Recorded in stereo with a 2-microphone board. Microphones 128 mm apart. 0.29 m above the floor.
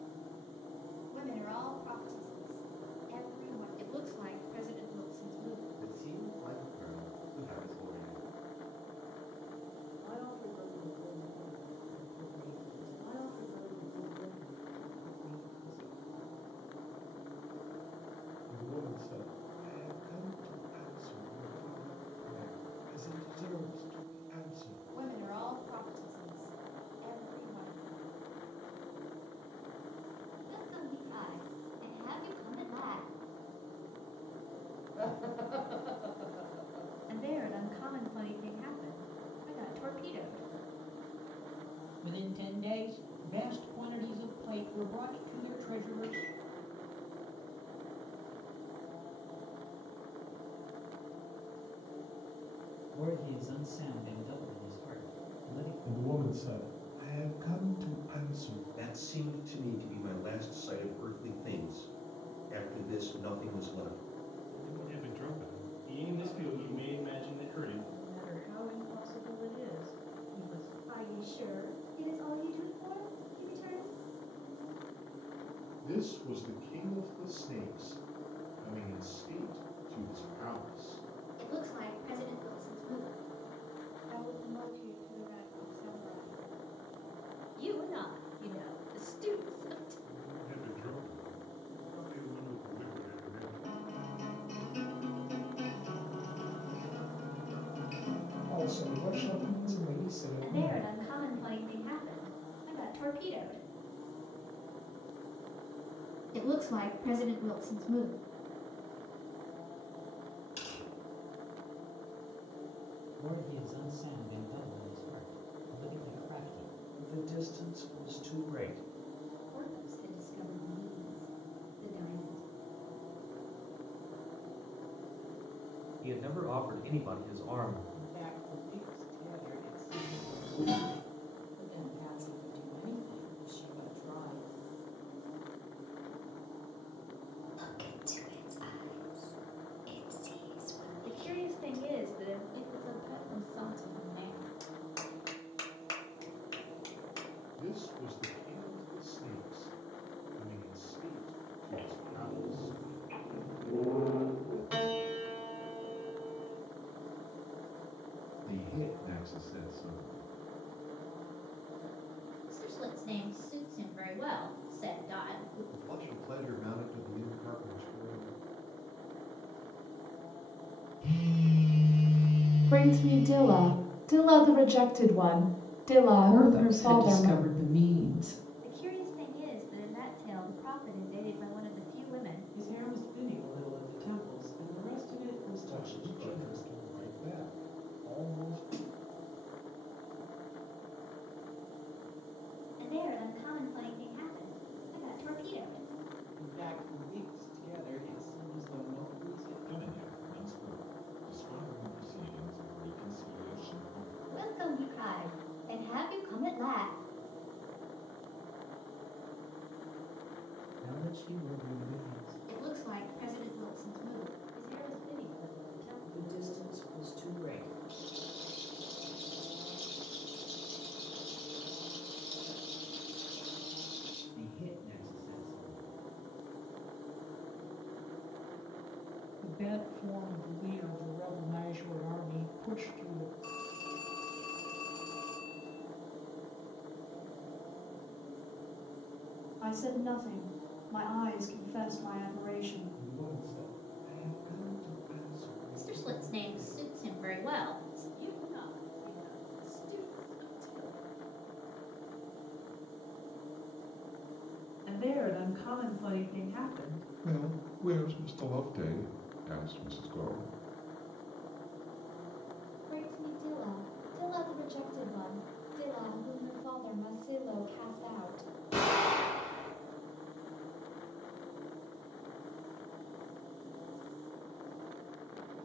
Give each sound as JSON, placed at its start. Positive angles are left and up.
{"t": 1.1, "sound": "a woman speaking", "side_deg": 65, "distance_m": 2.5}
{"t": 3.8, "sound": "a woman speaking", "side_deg": 5, "distance_m": 1.1}
{"t": 5.8, "sound": "a man speaking", "side_deg": 15, "distance_m": 1.4}
{"t": 10.0, "sound": "a woman speaking", "side_deg": 0, "distance_m": 1.3}
{"t": 13.0, "sound": "a woman speaking", "side_deg": 60, "distance_m": 1.8}
{"t": 18.5, "sound": "a man speaking", "side_deg": 10, "distance_m": 1.0}
{"t": 24.9, "sound": "a woman speaking", "side_deg": -25, "distance_m": 1.1}
{"t": 30.4, "sound": "a woman speaking", "side_deg": -30, "distance_m": 1.6}
{"t": 35.0, "sound": "laughter", "side_deg": 5, "distance_m": 0.9}
{"t": 37.1, "sound": "a woman speaking", "side_deg": 0, "distance_m": 1.3}
{"t": 42.0, "sound": "a man speaking", "side_deg": -30, "distance_m": 1.3}
{"t": 46.0, "sound": "a microwave", "side_deg": 20, "distance_m": 1.6}
{"t": 52.9, "sound": "a man speaking", "side_deg": 25, "distance_m": 1.7}
{"t": 55.9, "sound": "a man speaking", "side_deg": -25, "distance_m": 1.1}
{"t": 58.8, "sound": "a man speaking", "side_deg": 25, "distance_m": 1.7}
{"t": 64.5, "sound": "a man speaking", "side_deg": 0, "distance_m": 1.5}
{"t": 65.9, "sound": "a man speaking", "side_deg": 45, "distance_m": 2.5}
{"t": 67.9, "sound": "a woman speaking", "side_deg": 15, "distance_m": 1.9}
{"t": 70.9, "sound": "a woman speaking", "side_deg": -25, "distance_m": 1.6}
{"t": 75.8, "sound": "a man speaking", "side_deg": 20, "distance_m": 1.8}
{"t": 81.4, "sound": "a woman speaking", "side_deg": 40, "distance_m": 2.0}
{"t": 84.1, "sound": "a woman speaking", "side_deg": -15, "distance_m": 1.4}
{"t": 87.6, "sound": "a woman speaking", "side_deg": 5, "distance_m": 0.9}
{"t": 90.0, "sound": "a man speaking", "side_deg": 35, "distance_m": 2.0}
{"t": 93.6, "sound": "a guitar", "side_deg": 70, "distance_m": 1.7}
{"t": 98.5, "sound": "a woman speaking", "side_deg": 25, "distance_m": 1.2}
{"t": 100.4, "sound": "a woman speaking", "side_deg": 40, "distance_m": 2.0}
{"t": 106.3, "sound": "a woman speaking", "side_deg": 25, "distance_m": 2.0}
{"t": 110.6, "sound": "tearing paper", "side_deg": 60, "distance_m": 2.5}
{"t": 113.2, "sound": "a man speaking", "side_deg": -35, "distance_m": 1.2}
{"t": 117.0, "sound": "a woman speaking", "side_deg": -10, "distance_m": 1.4}
{"t": 119.5, "sound": "a woman speaking", "side_deg": 55, "distance_m": 2.5}
{"t": 126.0, "sound": "a man speaking", "side_deg": -20, "distance_m": 0.9}
{"t": 127.9, "sound": "a woman speaking", "side_deg": 20, "distance_m": 1.3}
{"t": 129.9, "sound": "dishes clattering", "side_deg": 60, "distance_m": 1.7}
{"t": 131.6, "sound": "a woman speaking", "side_deg": 45, "distance_m": 1.5}
{"t": 137.6, "sound": "whispering", "side_deg": 45, "distance_m": 1.4}
{"t": 141.1, "sound": "a woman speaking", "side_deg": -5, "distance_m": 1.4}
{"t": 142.5, "sound": "a woman speaking", "side_deg": -25, "distance_m": 1.1}
{"t": 144.6, "sound": "a clap", "side_deg": 30, "distance_m": 1.2}
{"t": 147.6, "sound": "a man speaking", "side_deg": 50, "distance_m": 2.0}
{"t": 151.7, "sound": "a squeak", "side_deg": 75, "distance_m": 1.4}
{"t": 154.7, "sound": "a piano", "side_deg": -10, "distance_m": 0.7}
{"t": 158.5, "sound": "a man speaking", "side_deg": 35, "distance_m": 1.4}
{"t": 162.4, "sound": "a woman speaking", "side_deg": 10, "distance_m": 1.3}
{"t": 165.7, "sound": "a man speaking", "side_deg": -5, "distance_m": 1.0}
{"t": 171.0, "sound": "a phone buzzing", "side_deg": 75, "distance_m": 2.5}
{"t": 172.7, "sound": "a woman speaking", "side_deg": 20, "distance_m": 1.0}
{"t": 176.3, "sound": "a woman speaking", "side_deg": -5, "distance_m": 1.6}
{"t": 178.6, "sound": "a woman speaking", "side_deg": 20, "distance_m": 1.6}
{"t": 182.5, "sound": "a woman speaking", "side_deg": 35, "distance_m": 2.0}
{"t": 185.7, "sound": "a man speaking", "side_deg": -15, "distance_m": 0.9}
{"t": 188.7, "sound": "a snare drum", "side_deg": -20, "distance_m": 1.2}
{"t": 192.8, "sound": "a woman speaking", "side_deg": 50, "distance_m": 2.0}
{"t": 196.4, "sound": "a woman speaking", "side_deg": 60, "distance_m": 2.5}
{"t": 199.7, "sound": "a man speaking", "side_deg": 35, "distance_m": 1.9}
{"t": 204.3, "sound": "a woman speaking", "side_deg": 25, "distance_m": 1.8}
{"t": 210.8, "sound": "a man speaking", "side_deg": -30, "distance_m": 1.1}
{"t": 212.5, "sound": "a woman speaking", "side_deg": 35, "distance_m": 1.9}
{"t": 214.6, "sound": "a woman speaking", "side_deg": 60, "distance_m": 2.5}
{"t": 216.0, "sound": "a woman speaking", "side_deg": 40, "distance_m": 1.8}
{"t": 217.9, "sound": "a rattle", "side_deg": 45, "distance_m": 1.2}
{"t": 224.3, "sound": "a man speaking", "side_deg": 30, "distance_m": 1.9}
{"t": 229.4, "sound": "a woman speaking", "side_deg": 5, "distance_m": 1.2}
{"t": 233.4, "sound": "a phone ringing", "side_deg": 30, "distance_m": 1.6}
{"t": 239.6, "sound": "a woman speaking", "side_deg": 15, "distance_m": 1.5}
{"t": 243.0, "sound": "a man speaking", "side_deg": 40, "distance_m": 2.5}
{"t": 245.7, "sound": "a woman speaking", "side_deg": -10, "distance_m": 1.2}
{"t": 248.2, "sound": "a woman speaking", "side_deg": 25, "distance_m": 1.3}
{"t": 254.9, "sound": "a woman speaking", "side_deg": 45, "distance_m": 1.8}
{"t": 257.2, "sound": "a man speaking", "side_deg": 5, "distance_m": 1.0}
{"t": 262.9, "sound": "a woman speaking", "side_deg": 35, "distance_m": 1.1}
{"t": 268.7, "sound": "an explosion", "side_deg": 55, "distance_m": 2.5}